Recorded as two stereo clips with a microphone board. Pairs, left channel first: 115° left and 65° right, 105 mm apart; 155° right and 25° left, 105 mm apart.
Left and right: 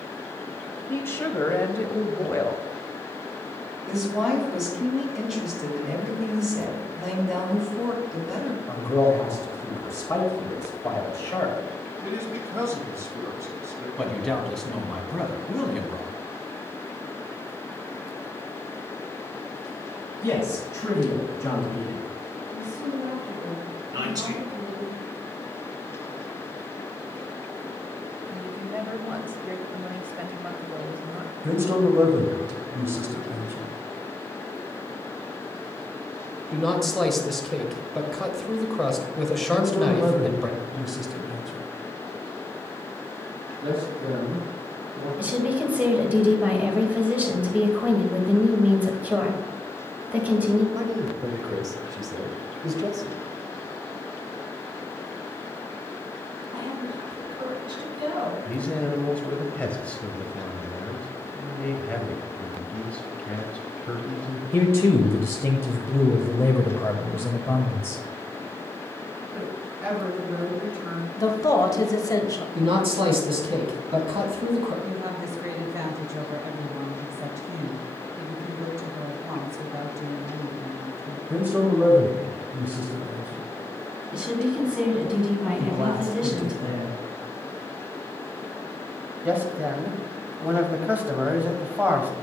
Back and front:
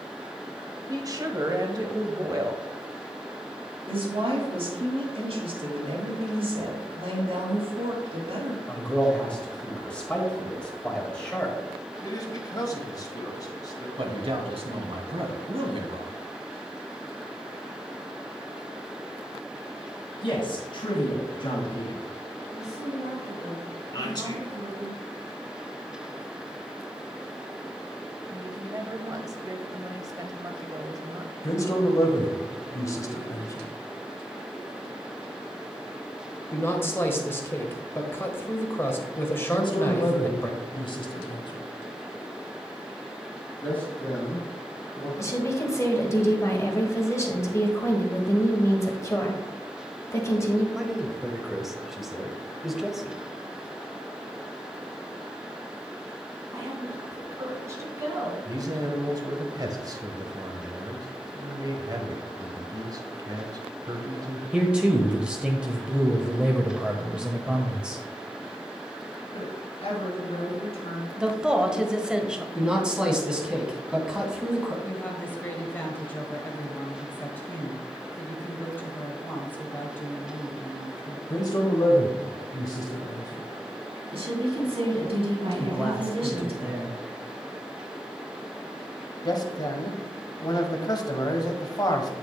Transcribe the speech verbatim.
Heat sugar and it will boil. His wife was keenly interested in everything he said, laying down her fork to better. A girl has to keep her spike heels filed sharp. It is because of his sclerosis. But you doubtless know my brother, William. Yes, trivial, John Peter. Nineteen. You never once feared that the money spent a month ago was not. Based on the eleven, the assistant manager. Do not slice this cake, but cut through the crust with a sharp knife and bread. The assistant manager. Let's go. It should be considered a duty by every physician to be acquainted with the new means of cure. The continued. My name is Chris, she said. Who's Jesse? I haven't the courage to go. These animals were the pests of the farm. They made havoc with the geese, cats, turkeys. Here, too, the distinctive blue of the Labor Department was in abundance. The thought is essential. Do not slice this cake, but cut through the crust. You have this great advantage over everyone except him. Brainstorm eleven, the assistant manager. It should be considered a duty by every physician. Yes, Karen. One of the customers at the farm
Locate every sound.
0.9 s a woman speaking: 55° left, 1.2 m
3.9 s a woman speaking: 20° left, 3 m
8.7 s a man speaking: 135° left, 1.6 m
12.0 s a man speaking: 120° right, 1.7 m
14.0 s a man speaking: 30° left, 2.0 m
20.2 s a man speaking: 175° left, 1.9 m
22.5 s a woman speaking: 30° right, 3.5 m
23.9 s a man speaking: 115° right, 3 m
28.3 s a woman speaking: 5° right, 1.0 m
31.4 s a man speaking: 120° right, 1.5 m
36.5 s a man speaking: 165° right, 1.3 m
39.5 s a man speaking: 155° right, 1.6 m
43.6 s a man speaking: 85° right, 4 m
45.2 s a woman speaking: 130° right, 1.6 m
50.7 s a man speaking: 65° right, 1.3 m
56.5 s a woman speaking: 35° right, 3 m
58.5 s a man speaking: 45° left, 1.3 m
64.5 s a man speaking: 90° left, 0.9 m
69.3 s a woman speaking: 140° right, 3 m
71.2 s a woman speaking: 100° left, 1.1 m
72.5 s a man speaking: 60° right, 2.5 m
74.8 s a woman speaking: 100° right, 1.2 m
81.3 s a man speaking: 130° right, 1.3 m
84.1 s a woman speaking: 10° left, 2.5 m
85.6 s a man speaking: 50° right, 3 m
89.2 s a man speaking: 130° right, 1.3 m